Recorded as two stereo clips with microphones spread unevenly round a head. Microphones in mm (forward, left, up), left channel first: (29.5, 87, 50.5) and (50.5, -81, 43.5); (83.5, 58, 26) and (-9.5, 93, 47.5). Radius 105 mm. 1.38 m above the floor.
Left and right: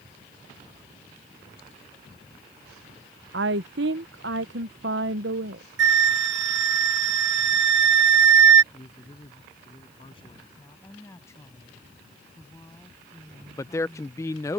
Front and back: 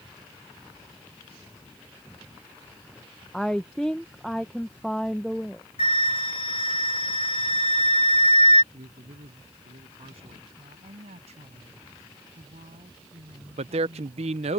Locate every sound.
3.3 s a woman speaking: 115° right
5.8 s a flute: 80° right
8.7 s a man speaking: 160° left
10.6 s a woman speaking: 175° left
13.6 s a man speaking: 170° left